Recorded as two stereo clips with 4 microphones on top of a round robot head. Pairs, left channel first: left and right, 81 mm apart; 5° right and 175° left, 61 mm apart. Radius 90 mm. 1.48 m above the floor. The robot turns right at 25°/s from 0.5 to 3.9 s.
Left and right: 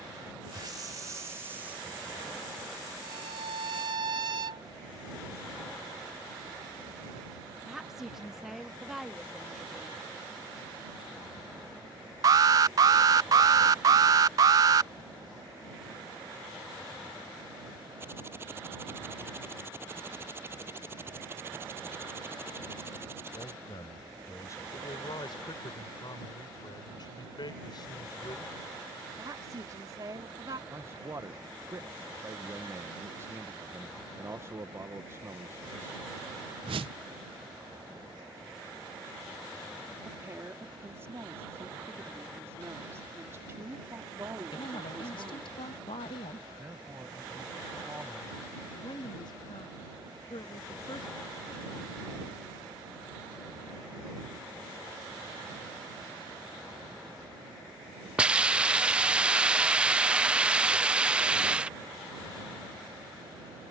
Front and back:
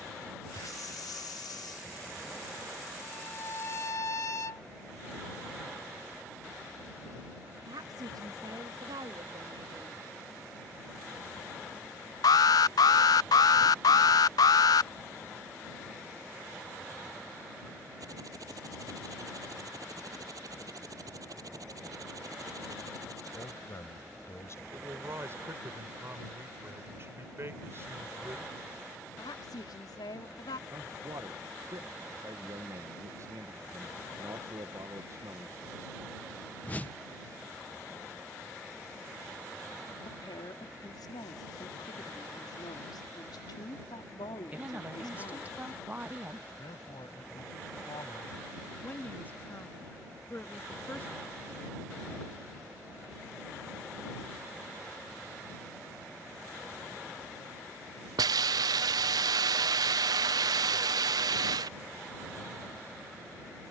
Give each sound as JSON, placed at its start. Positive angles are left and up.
{"t": 0.5, "sound": "a hiss", "azimuth_deg": -45}
{"t": 3.0, "sound": "a violin", "azimuth_deg": -75}
{"t": 7.7, "sound": "a woman speaking", "azimuth_deg": -175}
{"t": 12.2, "sound": "an alarm", "azimuth_deg": -40}
{"t": 18.0, "sound": "typing on a keyboard", "azimuth_deg": -150}
{"t": 23.4, "sound": "a man speaking", "azimuth_deg": 35}
{"t": 24.7, "sound": "a man speaking", "azimuth_deg": 125}
{"t": 29.2, "sound": "a woman speaking", "azimuth_deg": -35}
{"t": 30.7, "sound": "a man speaking", "azimuth_deg": -145}
{"t": 36.6, "sound": "a whoosh", "azimuth_deg": -80}
{"t": 40.0, "sound": "a woman speaking", "azimuth_deg": -25}
{"t": 44.5, "sound": "a woman speaking", "azimuth_deg": 105}
{"t": 46.6, "sound": "a man speaking", "azimuth_deg": -20}
{"t": 48.8, "sound": "a woman speaking", "azimuth_deg": 50}
{"t": 58.2, "sound": "a hiss", "azimuth_deg": -165}